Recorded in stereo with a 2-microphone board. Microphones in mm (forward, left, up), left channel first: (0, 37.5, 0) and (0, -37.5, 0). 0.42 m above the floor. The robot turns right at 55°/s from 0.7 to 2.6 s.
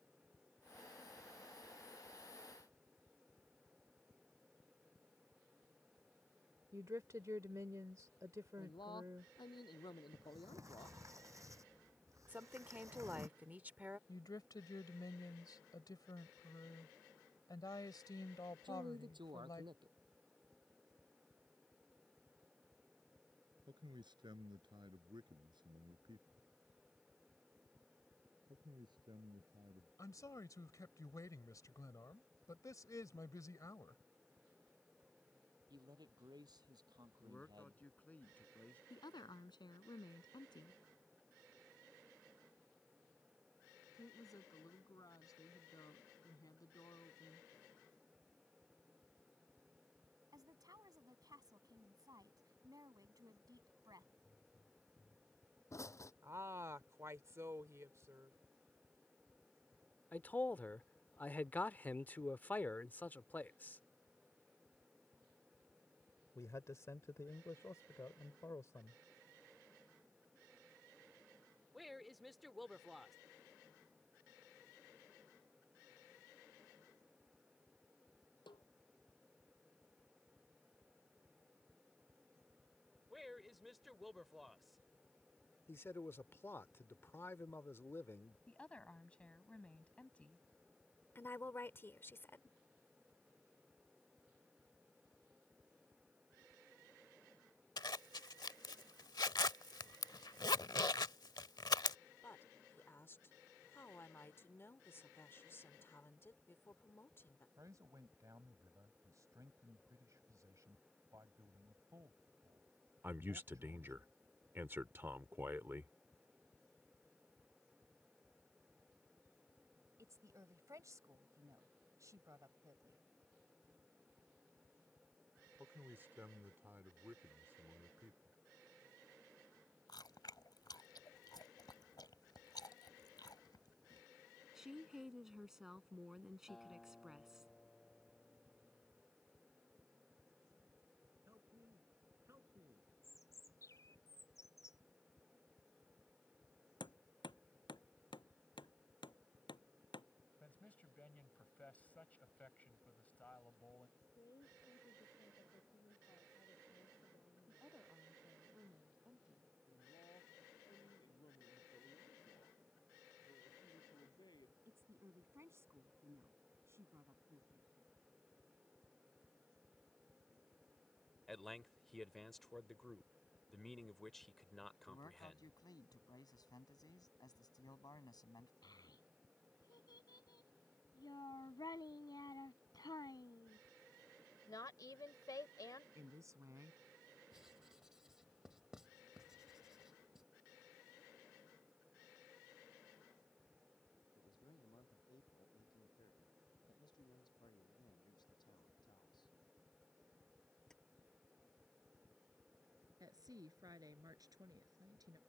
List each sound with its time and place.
6.7 s a woman speaking: 45° right (ahead or behind)
8.6 s a man speaking: 85° left
10.1 s a sliding door: 45° right (ahead or behind)
12.3 s a woman speaking: 20° right (ahead or behind)
14.1 s a woman speaking: 60° left (ahead or behind)
18.6 s a man speaking: 85° right
23.7 s a man speaking: 80° right
28.5 s a man speaking: 70° right (ahead or behind)
30.0 s a man speaking: 50° left (ahead or behind)
35.7 s a man speaking: 65° right (ahead or behind)
37.2 s a man speaking: 20° left (ahead or behind)
38.9 s a woman speaking: 70° left (ahead or behind)
43.9 s a woman speaking: 55° left (ahead or behind)
50.3 s a woman speaking: 55° right (ahead or behind)
54.2 s a pop: 40° left (ahead or behind)
56.2 s a woman speaking: 40° right (ahead or behind)
60.1 s a man speaking: 25° left (ahead or behind)
66.3 s a man speaking: 40° left (ahead or behind)
71.7 s a woman speaking: centre (ahead or behind)
78.5 s a snare drum: 85° left
83.1 s a woman speaking: centre (ahead or behind)
85.7 s a man speaking: 35° left (ahead or behind)
88.5 s a woman speaking: 15° left (ahead or behind)
91.2 s a woman speaking: 30° left (ahead or behind)
97.8 s a zipper: 65° left (ahead or behind)
102.2 s a woman speaking: 35° left (ahead or behind)
107.6 s a man speaking: 45° right (ahead or behind)
113.0 s a man speaking: 30° right (ahead or behind)
120.0 s a woman speaking: 45° right (ahead or behind)
125.6 s a man speaking: 25° right (ahead or behind)
129.9 s chewing: 65° left (ahead or behind)
134.6 s a woman speaking: 5° right (ahead or behind)
136.5 s a guitar: 5° left (ahead or behind)
141.3 s a man speaking: 35° right (ahead or behind)
143.0 s a bird: 45° left (ahead or behind)
146.8 s hammering: 85° left
150.4 s a man speaking: 20° left (ahead or behind)
154.0 s a woman speaking: 55° left (ahead or behind)
157.5 s a woman speaking: 10° right (ahead or behind)
159.7 s a man speaking: 70° left (ahead or behind)
164.7 s a woman speaking: 35° right (ahead or behind)
171.3 s a man speaking: 5° left (ahead or behind)
174.9 s a man speaking: 60° left (ahead or behind)
178.6 s a child speaking: 60° left (ahead or behind)
184.5 s a woman speaking: 55° left (ahead or behind)
185.9 s a woman speaking: 45° right (ahead or behind)
187.3 s writing: 5° right (ahead or behind)
194.2 s a man speaking: 70° left (ahead or behind)
200.7 s keys jangling: 5° left (ahead or behind)
203.0 s a woman speaking: 55° right (ahead or behind)